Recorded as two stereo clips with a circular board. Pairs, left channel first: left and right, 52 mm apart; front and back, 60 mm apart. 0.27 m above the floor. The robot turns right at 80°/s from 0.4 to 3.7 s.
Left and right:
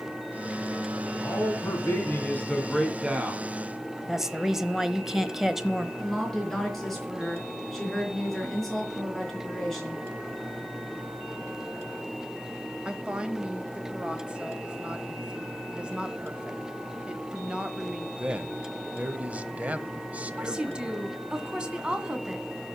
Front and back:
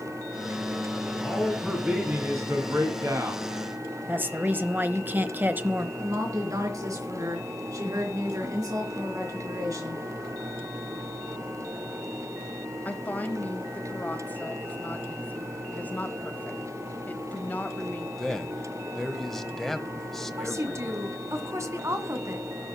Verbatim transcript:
All pervading is the great Tao. That's the reason why you can't catch more. Mom did not exist for her. She heard neither insult nor vituperation. I find the Pitaratsa is not easy. It is not perfect. It do not remain. Then there is dampness. Of course you do. Of course we all hope it.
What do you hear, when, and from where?
1.2 s a man speaking: 55° left, 3 m; by 3.4 s 125° right, 3 m
4.1 s a woman speaking: 165° right, 1.1 m
6.0 s a woman speaking: 175° left, 4 m
12.8 s a woman speaking: 40° right, 1.5 m
18.2 s a man speaking: 85° right, 1.0 m
20.4 s a woman speaking: 160° right, 1.8 m